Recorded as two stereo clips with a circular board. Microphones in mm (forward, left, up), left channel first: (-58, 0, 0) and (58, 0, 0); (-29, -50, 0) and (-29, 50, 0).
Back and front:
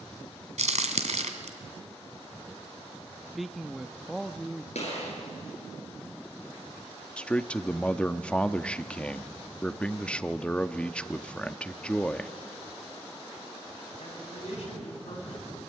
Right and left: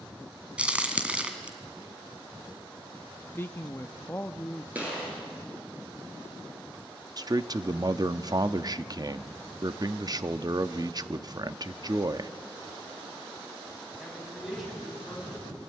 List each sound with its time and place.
0.6 s a crack: 10° left, 2.0 m
3.4 s a man speaking: 90° right, 0.7 m
4.8 s a gunshot: 165° left, 9 m
7.2 s a man speaking: 105° left, 0.7 m
14.0 s a man speaking: 175° left, 5.5 m